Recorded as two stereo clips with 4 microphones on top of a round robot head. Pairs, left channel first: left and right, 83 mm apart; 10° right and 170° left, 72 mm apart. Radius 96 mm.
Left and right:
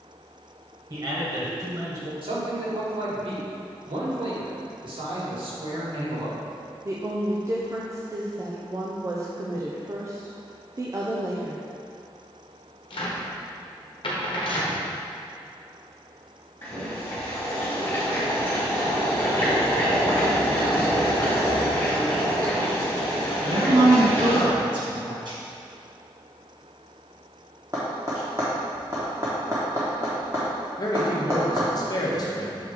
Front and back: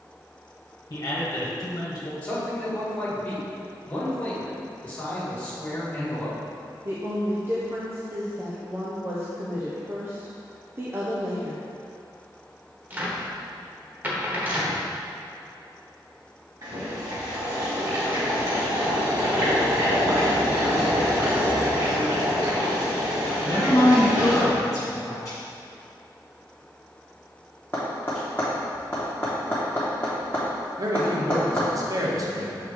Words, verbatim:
He added that a two-man told something that looked like B. One flavor, the size of a square envelope. The only difference is that one was committed first, the other later. Never mind the girl, answered March. Very few mortals could spare this paper.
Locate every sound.
0.9 s a man speaking: 50° right, 1.4 m
2.2 s a man speaking: 80° right, 2 m
6.8 s a woman speaking: 135° right, 0.7 m
12.9 s a cupboard door: 110° left, 1.1 m
16.6 s boiling: 150° left, 1.8 m
23.4 s a woman speaking: 60° right, 1.7 m
27.7 s tapping: 60° right, 0.8 m
30.8 s a man speaking: 130° left, 1.1 m